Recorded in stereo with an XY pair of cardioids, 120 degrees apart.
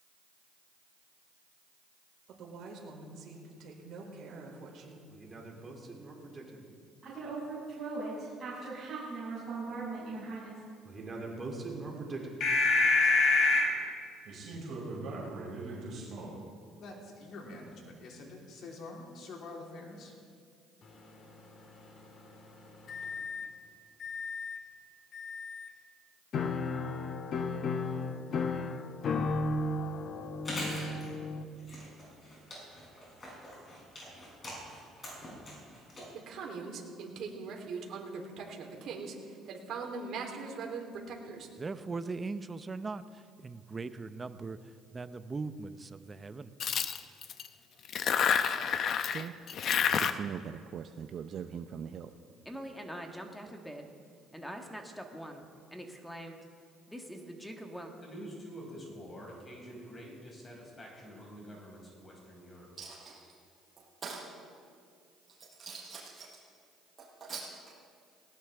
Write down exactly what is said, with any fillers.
But the wise woman seemed to take no care of what she. He neither boasted nor predicted. I could overthrow it after half an hour's bombardment, Your Highness. He neither boasted nor predicted. He seemed to have evaporated into smoke. That's your management, isn't it, Cesar? Servile affairs? In taking refuge under the protection of the kings, had found them masters rather than protectors. Therefore the angels are not in greater number than the movements of the heaven. It's no better course than to observe him from the hill. Emily and I jumped out of bed, and I snatched up one and exclaimed, "This is the Duke of Well." The news, too, of this war occasioned great dissatisfaction among the governments of Western Europe.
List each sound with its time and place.
2.3 s a woman speaking: 60° right, 4.5 m
5.1 s a man speaking: 25° right, 4 m
7.0 s a woman speaking: 30° right, 6.5 m
10.8 s a man speaking: 25° right, 3 m
12.4 s an alarm: 55° left, 5.5 m
14.2 s a man speaking: 50° right, 5.5 m
16.8 s a man speaking: 65° left, 3.5 m
20.8 s a microwave: 45° left, 2.5 m
26.3 s a piano: 50° left, 0.8 m
30.4 s chewing: 30° left, 8 m
36.1 s a man speaking: 60° right, 3.5 m
41.6 s a man speaking: 20° right, 0.6 m
46.6 s a crack: 50° left, 0.7 m
49.1 s a man speaking: 50° right, 0.6 m
52.5 s a woman speaking: 5° left, 1.5 m
58.0 s a man speaking: 25° left, 5 m
62.8 s a dropped coin: 25° right, 7 m